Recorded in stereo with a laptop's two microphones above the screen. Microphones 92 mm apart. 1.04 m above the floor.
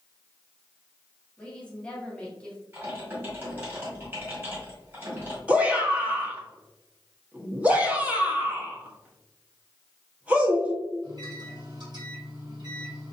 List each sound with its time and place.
1.4 s a woman speaking: 10° left (ahead or behind), 1.3 m
2.7 s typing on a keyboard: 20° right (ahead or behind), 2 m
5.5 s a shout: 15° right (ahead or behind), 1.2 m
11.0 s a microwave: 45° right (ahead or behind), 2 m